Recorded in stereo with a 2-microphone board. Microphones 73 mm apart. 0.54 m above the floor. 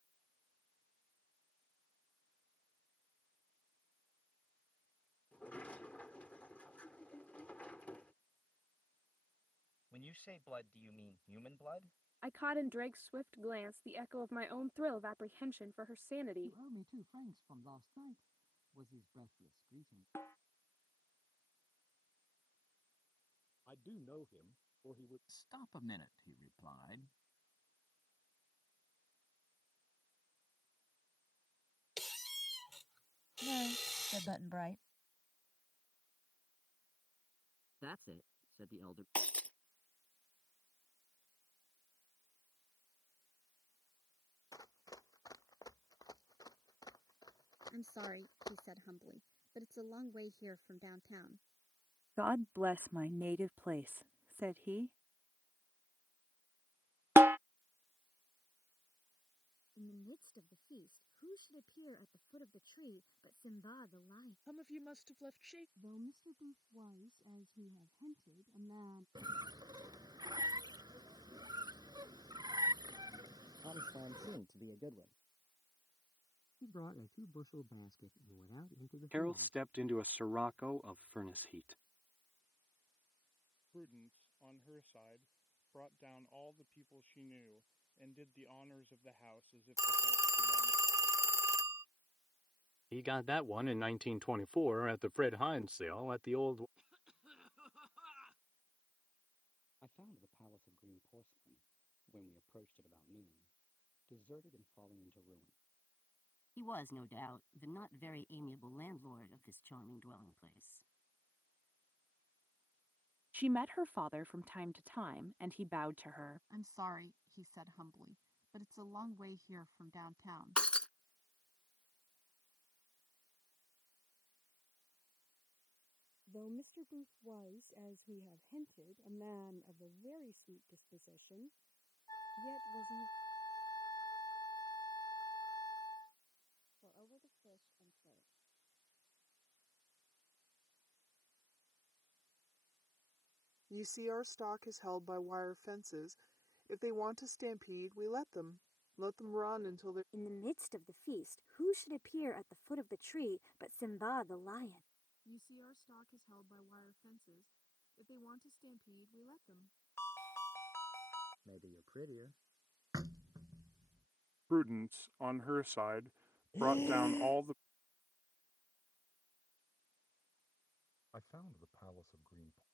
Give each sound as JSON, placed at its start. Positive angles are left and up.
{"t": 5.3, "sound": "a sliding door", "side_deg": 20}
{"t": 9.9, "sound": "a man speaking", "side_deg": 20}
{"t": 12.2, "sound": "a woman speaking", "side_deg": -30}
{"t": 16.4, "sound": "a man speaking", "side_deg": -75}
{"t": 20.1, "sound": "a snare drum", "side_deg": 35}
{"t": 23.7, "sound": "a man speaking", "side_deg": 25}
{"t": 25.3, "sound": "a man speaking", "side_deg": 70}
{"t": 32.0, "sound": "a squeak", "side_deg": 0}
{"t": 33.4, "sound": "a woman speaking", "side_deg": 10}
{"t": 37.8, "sound": "a man speaking", "side_deg": -25}
{"t": 39.1, "sound": "breaking glass", "side_deg": 20}
{"t": 44.5, "sound": "running footsteps", "side_deg": 55}
{"t": 47.7, "sound": "a woman speaking", "side_deg": -55}
{"t": 52.2, "sound": "a woman speaking", "side_deg": -25}
{"t": 57.2, "sound": "a snare drum", "side_deg": -30}
{"t": 59.8, "sound": "a woman speaking", "side_deg": 75}
{"t": 64.5, "sound": "a woman speaking", "side_deg": -10}
{"t": 65.8, "sound": "a woman speaking", "side_deg": -80}
{"t": 69.2, "sound": "a squeak", "side_deg": -75}
{"t": 73.6, "sound": "a man speaking", "side_deg": -55}
{"t": 76.6, "sound": "a man speaking", "side_deg": 65}
{"t": 79.1, "sound": "a man speaking", "side_deg": -20}
{"t": 83.7, "sound": "a man speaking", "side_deg": 15}
{"t": 89.8, "sound": "a phone ringing", "side_deg": -45}
{"t": 92.9, "sound": "a man speaking", "side_deg": -10}
{"t": 96.8, "sound": "a cough", "side_deg": -10}
{"t": 99.8, "sound": "a man speaking", "side_deg": 20}
{"t": 106.6, "sound": "a woman speaking", "side_deg": 30}
{"t": 113.3, "sound": "a woman speaking", "side_deg": -20}
{"t": 116.5, "sound": "a woman speaking", "side_deg": -50}
{"t": 120.6, "sound": "breaking glass", "side_deg": 15}
{"t": 126.3, "sound": "a woman speaking", "side_deg": -30}
{"t": 132.1, "sound": "a flute", "side_deg": 75}
{"t": 136.8, "sound": "a woman speaking", "side_deg": 85}
{"t": 143.7, "sound": "a woman speaking", "side_deg": -50}
{"t": 150.1, "sound": "a woman speaking", "side_deg": 40}
{"t": 155.2, "sound": "a woman speaking", "side_deg": 75}
{"t": 160.0, "sound": "a ringtone", "side_deg": 35}
{"t": 161.4, "sound": "a man speaking", "side_deg": -80}
{"t": 162.9, "sound": "knocking", "side_deg": -55}
{"t": 164.5, "sound": "a man speaking", "side_deg": -30}
{"t": 166.5, "sound": "breathing", "side_deg": 35}
{"t": 171.1, "sound": "a man speaking", "side_deg": 50}